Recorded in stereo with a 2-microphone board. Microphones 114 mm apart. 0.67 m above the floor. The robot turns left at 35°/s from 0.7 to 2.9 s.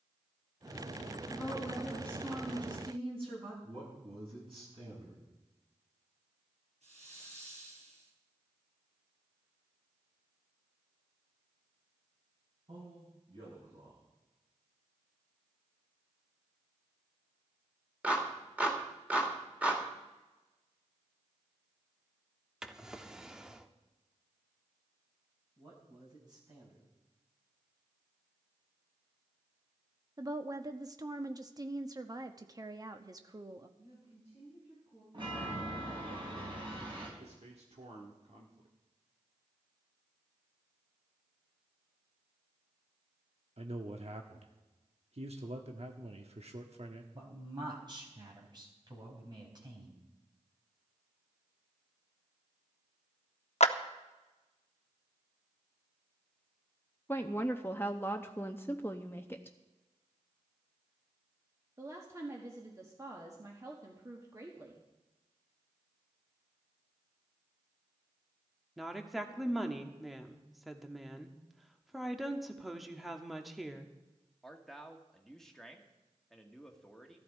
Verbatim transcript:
Well, whether the storm Justinian survived. What was its standard? The boat weathered the storm and Justinian survived to carry out his cruel. You have continued your quote. The state's torn conflict. I know what happened. He used to let them have money for short finance. But much matters to what we may attain. Quite wonderful how logical and simple you make it. The last time I visited the spas, my health improved greatly. Not exactly money, ma'am, said the man, for I don't suppose you have much here. Art thou a new strength and a new authority?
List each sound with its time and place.
1.3 s a woman speaking: 10° left, 5.5 m; by 3.5 s 45° right, 5.5 m
3.6 s a man speaking: 50° right (ahead or behind), 6.5 m
6.8 s a hiss: 65° right (ahead or behind), 4 m
12.7 s a man speaking: 60° right (ahead or behind), 6.5 m
18.0 s a clap: 10° right (ahead or behind), 1.9 m
22.6 s a drawer: 5° right (ahead or behind), 0.7 m
25.6 s a man speaking: 35° right (ahead or behind), 4.5 m
30.2 s a woman speaking: 30° right (ahead or behind), 0.8 m
33.8 s a woman speaking: 50° right (ahead or behind), 7 m
35.1 s a chime: 45° right (ahead or behind), 4 m
37.2 s a man speaking: 60° right (ahead or behind), 1.6 m
43.6 s a man speaking: 55° right (ahead or behind), 1.2 m
47.1 s a man speaking: 35° right (ahead or behind), 3.5 m
53.6 s a clap: 65° left (ahead or behind), 0.7 m
57.1 s a woman speaking: 20° left (ahead or behind), 0.6 m
61.8 s a woman speaking: 25° right (ahead or behind), 1.3 m
68.8 s a woman speaking: centre (ahead or behind), 1.1 m
74.4 s a man speaking: 5° left (ahead or behind), 1.4 m